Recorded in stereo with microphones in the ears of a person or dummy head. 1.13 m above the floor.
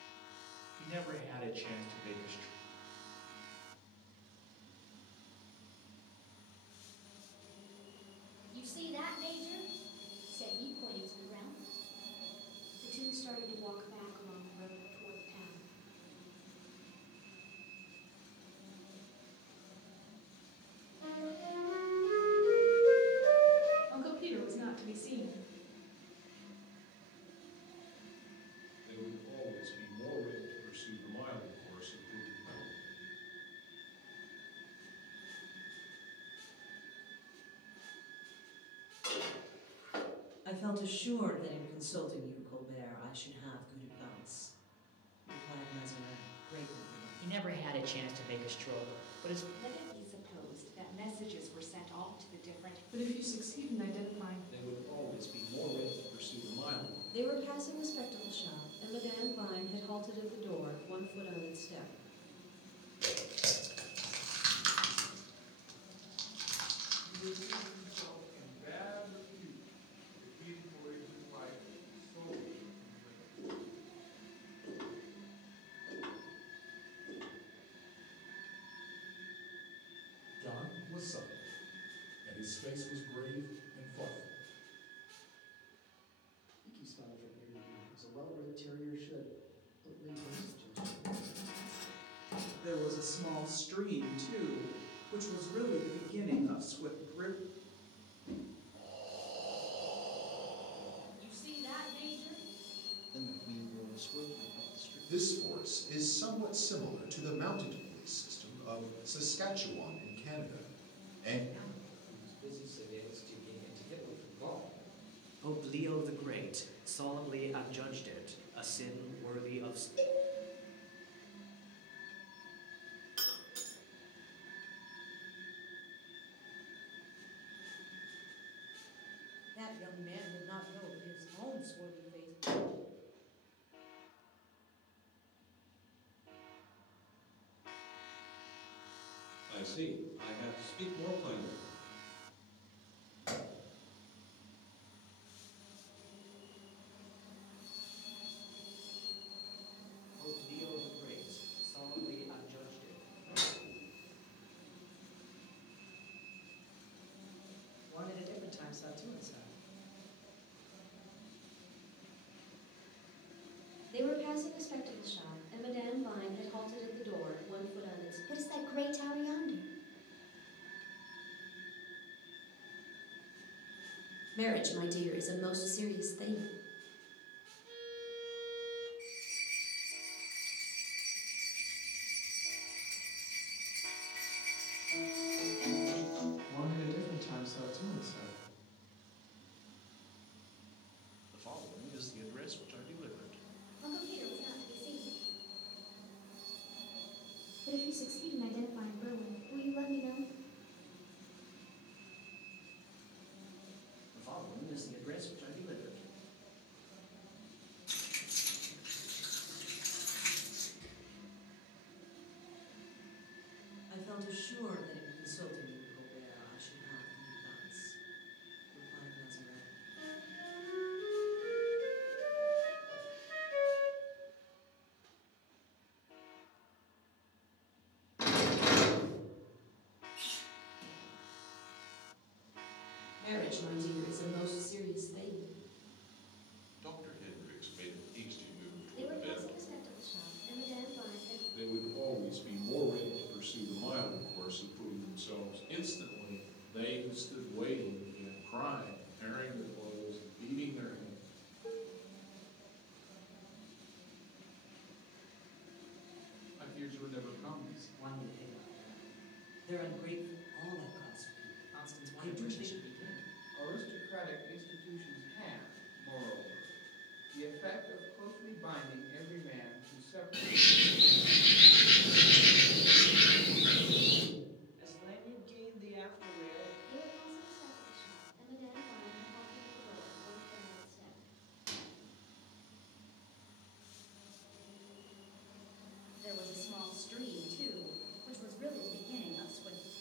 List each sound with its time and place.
0.8 s a man speaking: 5° right (ahead or behind), 0.8 m
8.5 s a woman speaking: 15° right (ahead or behind), 1.8 m
12.8 s a woman speaking: 10° right (ahead or behind), 1.6 m
21.0 s a flute: 25° left (ahead or behind), 1.9 m
23.9 s a woman speaking: 60° right (ahead or behind), 0.8 m
28.8 s a man speaking: 60° left (ahead or behind), 1.0 m
32.5 s a gunshot: 25° left (ahead or behind), 1.5 m
39.0 s dishes clattering: 25° left (ahead or behind), 1.9 m
40.5 s a woman speaking: 40° left (ahead or behind), 0.6 m
47.2 s a man speaking: 55° right (ahead or behind), 0.6 m
49.6 s a woman speaking: centre (ahead or behind), 0.9 m
52.9 s a woman speaking: 5° right (ahead or behind), 1.0 m
54.5 s a man speaking: 40° left (ahead or behind), 0.8 m
57.1 s a woman speaking: 30° left (ahead or behind), 0.6 m
63.0 s tearing paper: 70° right (ahead or behind), 0.6 m
67.0 s a man speaking: 20° left (ahead or behind), 1.6 m
72.3 s tapping: 10° left (ahead or behind), 2.0 m
80.4 s a man speaking: 40° right (ahead or behind), 1.1 m
86.6 s a man speaking: centre (ahead or behind), 1.8 m
90.2 s writing: 60° left (ahead or behind), 0.9 m
92.6 s a woman speaking: 45° right (ahead or behind), 0.5 m
96.3 s a whoosh: 15° right (ahead or behind), 0.9 m
98.7 s breathing: 70° right (ahead or behind), 0.6 m
101.2 s a woman speaking: 5° right (ahead or behind), 1.9 m
103.1 s a man speaking: 40° left (ahead or behind), 0.6 m
105.1 s a man speaking: 80° right, 0.6 m
111.5 s a man speaking: 35° right (ahead or behind), 0.7 m
115.4 s a man speaking: 60° right (ahead or behind), 0.5 m
120.0 s a cowbell: 40° left (ahead or behind), 1.5 m
123.2 s breaking glass: 45° right (ahead or behind), 0.8 m
129.6 s a woman speaking: 5° right (ahead or behind), 0.5 m
132.4 s a door slam: 20° left (ahead or behind), 0.9 m
139.5 s a man speaking: 40° left (ahead or behind), 1.7 m
143.3 s a clap: 20° left (ahead or behind), 2.0 m
150.2 s a man speaking: 20° left (ahead or behind), 1.9 m
151.9 s a whoosh: 40° left (ahead or behind), 0.7 m
153.3 s a whoosh: 60° left (ahead or behind), 1.0 m
157.9 s a man speaking: 50° left (ahead or behind), 0.8 m
163.9 s a woman speaking: 10° right (ahead or behind), 1.0 m
168.3 s a woman speaking: 15° left (ahead or behind), 0.8 m
174.3 s a woman speaking: 15° left (ahead or behind), 0.7 m
177.7 s a violin: 50° right (ahead or behind), 0.6 m
179.0 s a bell: 10° left (ahead or behind), 1.7 m
184.9 s a guitar: 10° right (ahead or behind), 1.6 m
186.5 s a man speaking: 15° left (ahead or behind), 1.6 m
191.3 s a man speaking: 10° right (ahead or behind), 0.6 m
193.8 s a woman speaking: 25° right (ahead or behind), 1.2 m
197.7 s a woman speaking: 25° left (ahead or behind), 0.8 m
204.1 s a man speaking: 15° left (ahead or behind), 0.9 m
207.9 s keys jangling: 20° left (ahead or behind), 1.5 m
210.8 s a door slam: 35° left (ahead or behind), 1.5 m
213.9 s a woman speaking: 10° left (ahead or behind), 1.1 m
220.0 s a flute: 10° left (ahead or behind), 1.0 m
222.9 s a piano: 45° left (ahead or behind), 1.1 m
228.2 s a rattle: 15° left (ahead or behind), 0.7 m
230.2 s a squeak: 10° left (ahead or behind), 1.3 m
233.2 s a woman speaking: 25° left (ahead or behind), 1.6 m
236.8 s a man speaking: 10° right (ahead or behind), 1.1 m
238.9 s a woman speaking: 15° left (ahead or behind), 1.5 m
241.5 s a man speaking: 15° left (ahead or behind), 1.2 m
245.7 s a man speaking: 35° left (ahead or behind), 0.8 m
251.6 s dishes clattering: 25° left (ahead or behind), 0.6 m
256.6 s a man speaking: centre (ahead or behind), 0.9 m
258.0 s a man speaking: 10° left (ahead or behind), 1.1 m
261.7 s a man speaking: 20° left (ahead or behind), 0.7 m
263.5 s a man speaking: 25° left (ahead or behind), 0.9 m
270.3 s a bird: 25° left (ahead or behind), 0.8 m
274.8 s a woman speaking: 35° right (ahead or behind), 0.9 m
276.8 s a woman speaking: 5° left (ahead or behind), 1.8 m
281.7 s a microwave: 75° right (ahead or behind), 0.6 m
286.2 s a woman speaking: 5° left (ahead or behind), 0.9 m